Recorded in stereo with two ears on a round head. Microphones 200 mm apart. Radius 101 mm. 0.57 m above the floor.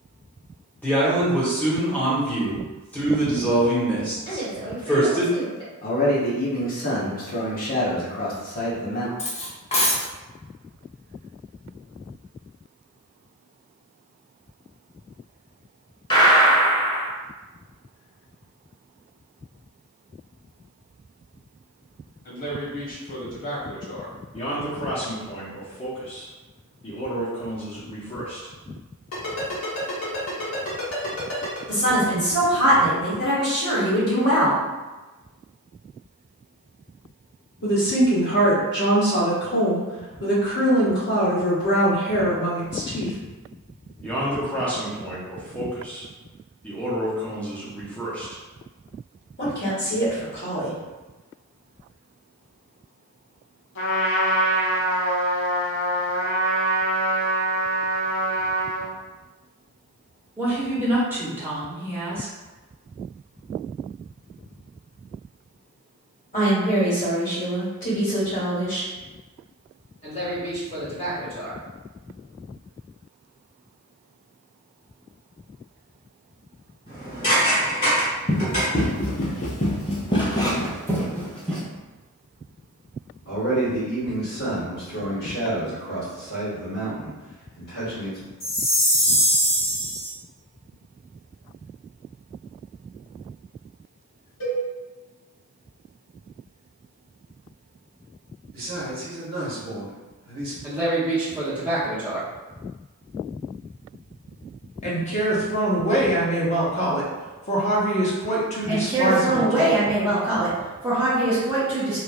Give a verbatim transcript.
The island was soon on view through the dissolving mist. First it... Already the evening sun was throwing shadows across the side of the mountain. And Larry reached for the tobacco jar. Beyond the crossing point, or focus, the order of cones is reversed. The sun has been so hot lately that I was sure you would do well. With a sinking heart, John saw the comb with a curling cloud of her brown hair among its teeth. Beyond the crossing point, or focus, the order of cones is reversed. One can't see it for Collie. What have you been up to, Tom? He asked. I am very sorry, Sheila, to be so childish. And Larry reached for the tobacco jar. Already the evening sun was throwing shadows across the side of the mountain and touching its... Besides, he's a nice boy, and he's... And Larry reached for the tobacco jar. And care thrown away, I may well call it, for Harvey is quite too... And care thrown away, I may well call it, for Harvey is quite too... Dis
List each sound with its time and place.
0.8 s a man speaking: 10° left (ahead or behind), 1.2 m
4.2 s a woman speaking: 25° left (ahead or behind), 1.5 m
5.8 s a man speaking: 40° left (ahead or behind), 0.9 m
9.2 s cutlery clinking: 30° left (ahead or behind), 0.6 m
16.1 s a gunshot: 20° left (ahead or behind), 0.7 m
22.2 s a man speaking: 40° left (ahead or behind), 1.1 m
24.3 s a man speaking: 25° left (ahead or behind), 0.7 m
29.1 s a ringtone: 65° left (ahead or behind), 1.4 m
31.7 s a woman speaking: 45° left (ahead or behind), 1.6 m
37.6 s a woman speaking: 55° left (ahead or behind), 2.0 m
44.0 s a man speaking: 5° left (ahead or behind), 0.6 m
49.4 s a woman speaking: 50° left (ahead or behind), 1.5 m
53.8 s a trumpet: 55° left (ahead or behind), 0.7 m
60.4 s a woman speaking: 10° right (ahead or behind), 0.9 m
66.3 s a woman speaking: 40° left (ahead or behind), 1.8 m
70.0 s a man speaking: 25° left (ahead or behind), 1.4 m
76.9 s dishes clattering: 30° left (ahead or behind), 1.9 m
78.3 s running footsteps: 35° left (ahead or behind), 1.0 m; by 81.7 s centre (ahead or behind), 1.3 m
83.2 s a man speaking: 45° left (ahead or behind), 1.5 m
88.4 s a chime: 45° left (ahead or behind), 1.6 m
94.4 s a cowbell: 85° left, 1.8 m
98.5 s a man speaking: 50° right (ahead or behind), 1.4 m
100.6 s a man speaking: 10° right (ahead or behind), 0.6 m
104.8 s a woman speaking: 30° left (ahead or behind), 0.7 m
108.7 s a woman speaking: 10° right (ahead or behind), 0.9 m